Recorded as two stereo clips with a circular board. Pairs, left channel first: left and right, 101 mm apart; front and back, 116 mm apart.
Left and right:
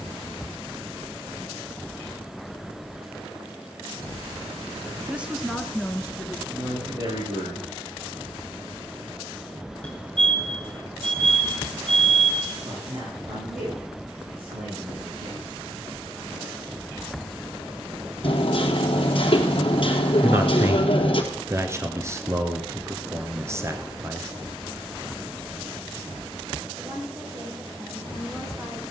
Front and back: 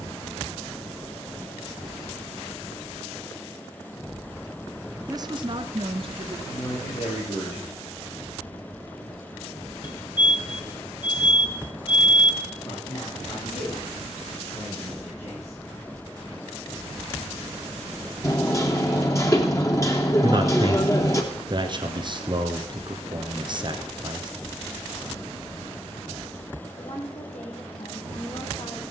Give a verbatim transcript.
This was not known to produce no canary bird. Do not think that I shall be slow in performing the sacrifice.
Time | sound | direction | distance
5.1 | a woman speaking | 155° right | 1.2 m
6.5 | a man speaking | 40° right | 9 m
9.8 | a fire alarm | 15° left | 3 m
12.6 | a man speaking | 60° right | 8 m
18.2 | hammering | 60° left | 2.5 m
20.2 | a man speaking | 145° right | 2 m
26.8 | a woman speaking | 30° right | 7.5 m